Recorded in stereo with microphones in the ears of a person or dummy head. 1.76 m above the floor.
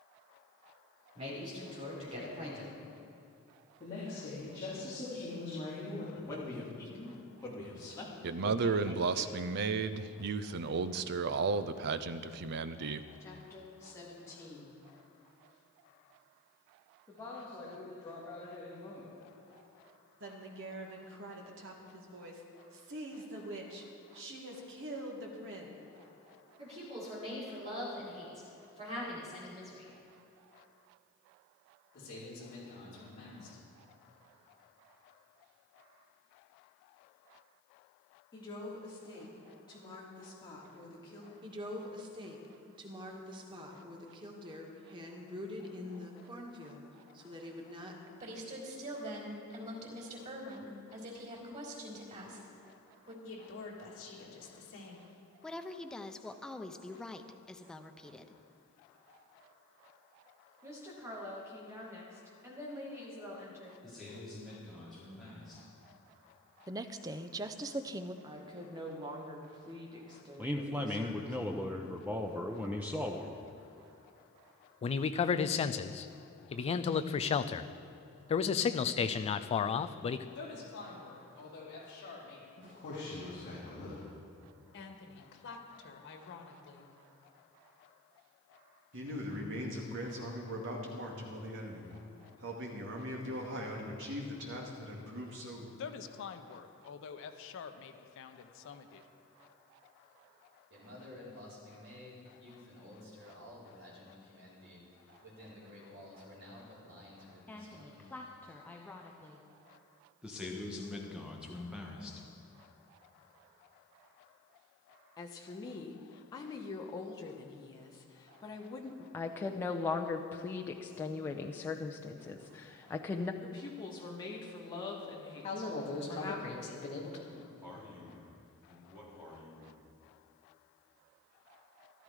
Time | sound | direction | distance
1.1 | a man speaking | 35° right (ahead or behind) | 5 m
3.8 | a woman speaking | 25° left (ahead or behind) | 3 m
6.2 | a man speaking | 15° left (ahead or behind) | 3 m
8.2 | a man speaking | 60° right (ahead or behind) | 0.6 m
13.2 | a woman speaking | 10° left (ahead or behind) | 3 m
17.1 | a woman speaking | 10° left (ahead or behind) | 2 m
20.2 | a woman speaking | 75° right (ahead or behind) | 1.9 m
26.6 | a woman speaking | 40° right (ahead or behind) | 5.5 m
31.9 | a man speaking | 45° left (ahead or behind) | 5.5 m
38.3 | a woman speaking | 20° left (ahead or behind) | 3 m
41.4 | a woman speaking | 25° right (ahead or behind) | 2.0 m
48.2 | a woman speaking | 40° right (ahead or behind) | 3.5 m
53.2 | a woman speaking | 70° left (ahead or behind) | 3 m
55.4 | a woman speaking | 5° left (ahead or behind) | 0.8 m
60.6 | a woman speaking | 20° right (ahead or behind) | 2.5 m
63.8 | a man speaking | 5° right (ahead or behind) | 4.5 m
66.7 | a woman speaking | 20° right (ahead or behind) | 0.7 m
68.2 | a woman speaking | 25° right (ahead or behind) | 2.0 m
70.4 | a man speaking | 10° right (ahead or behind) | 0.8 m
74.8 | a man speaking | 30° left (ahead or behind) | 0.5 m
80.3 | a woman speaking | 50° left (ahead or behind) | 4.5 m
82.6 | a man speaking | 45° left (ahead or behind) | 3.5 m
84.7 | a woman speaking | 70° left (ahead or behind) | 1.9 m
88.9 | a man speaking | 70° right (ahead or behind) | 2 m
95.8 | a woman speaking | 75° left (ahead or behind) | 1.0 m
100.7 | a man speaking | 70° right (ahead or behind) | 4.5 m
107.5 | a woman speaking | 5° left (ahead or behind) | 0.7 m
110.2 | a man speaking | 10° right (ahead or behind) | 1.4 m
115.2 | a woman speaking | 20° left (ahead or behind) | 1.1 m
119.1 | a woman speaking | 15° left (ahead or behind) | 0.7 m
123.4 | a woman speaking | 15° left (ahead or behind) | 2 m
125.4 | a man speaking | 30° left (ahead or behind) | 2.5 m
127.3 | a man speaking | 15° right (ahead or behind) | 4.5 m